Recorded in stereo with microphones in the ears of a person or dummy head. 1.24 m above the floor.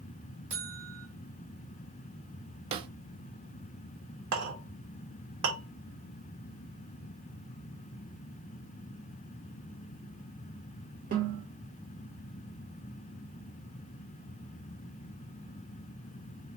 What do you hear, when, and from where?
0.5 s a buzzer: 30° right (ahead or behind), 1.2 m
2.7 s a snare drum: 30° right (ahead or behind), 0.6 m
4.3 s a clink: 65° right (ahead or behind), 1.5 m
11.1 s a snare drum: 35° right (ahead or behind), 1.4 m